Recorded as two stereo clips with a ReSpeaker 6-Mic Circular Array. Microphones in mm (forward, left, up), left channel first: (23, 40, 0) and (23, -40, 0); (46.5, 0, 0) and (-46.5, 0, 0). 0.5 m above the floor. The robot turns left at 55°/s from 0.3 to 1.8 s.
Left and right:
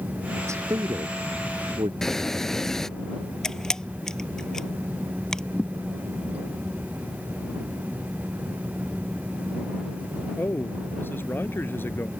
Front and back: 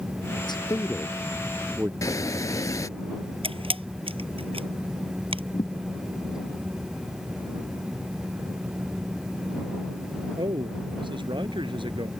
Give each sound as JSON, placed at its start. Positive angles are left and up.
{"t": 0.4, "sound": "a man speaking", "azimuth_deg": -35}
{"t": 2.0, "sound": "footsteps", "azimuth_deg": 5}
{"t": 3.4, "sound": "a camera shutter", "azimuth_deg": 170}
{"t": 5.5, "sound": "a thud", "azimuth_deg": -10}
{"t": 10.4, "sound": "a man speaking", "azimuth_deg": 150}